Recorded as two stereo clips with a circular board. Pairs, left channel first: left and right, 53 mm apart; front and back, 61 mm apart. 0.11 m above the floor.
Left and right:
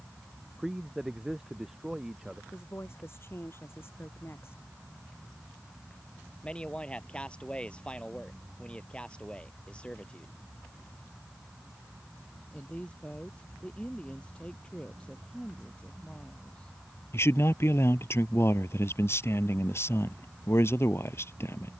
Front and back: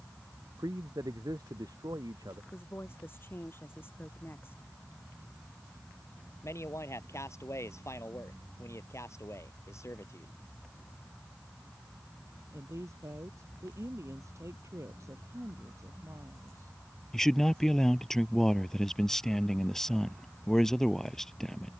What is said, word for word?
Creeds that exist to destroy each other. His voice was changed as he spoke next. Many a one hath cast away his final worth, when he hath cast away his servitude. In these boats, the Indians take trips of hundreds of miles. You should not be allowed to drink water that has been standing in the sun, or is otherwise to damn it.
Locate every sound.
0.6 s a man speaking: 170° right
2.5 s a woman speaking: 50° left
6.4 s a man speaking: 25° left
12.5 s a woman speaking: 155° left
17.1 s a man speaking: 80° left